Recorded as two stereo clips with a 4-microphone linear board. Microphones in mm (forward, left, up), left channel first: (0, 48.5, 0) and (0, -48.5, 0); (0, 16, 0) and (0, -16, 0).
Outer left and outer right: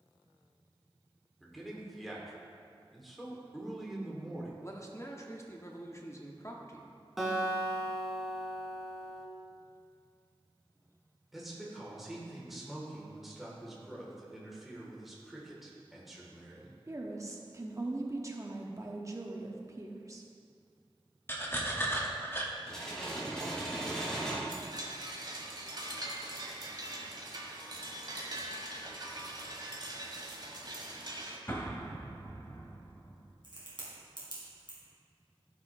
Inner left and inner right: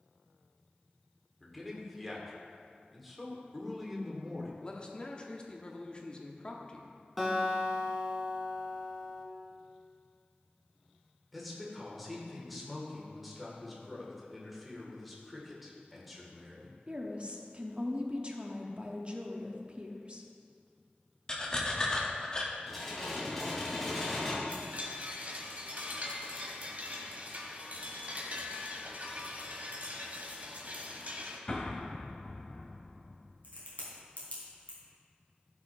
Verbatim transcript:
You're getting theatrical, and so early in the morning. Let us now trace the revolutions in property. That's because he thinks smoking would stop his growth and interfere with his cricket, answered Mary. Eris can only be tried by a jury of peers.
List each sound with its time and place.
1.4 s a man speaking: centre (ahead or behind), 1.6 m
4.6 s a man speaking: 30° left (ahead or behind), 0.8 m
7.2 s a guitar: centre (ahead or behind), 1.7 m
11.3 s a man speaking: centre (ahead or behind), 2 m
16.9 s a woman speaking: 35° right (ahead or behind), 0.9 m
21.3 s breathing: 25° left (ahead or behind), 1.0 m
22.7 s dishes clattering: 5° left (ahead or behind), 2.5 m
24.5 s a chime: 45° right (ahead or behind), 1.3 m
31.5 s an explosion: 30° left (ahead or behind), 1.2 m
33.4 s a crack: 50° left (ahead or behind), 3 m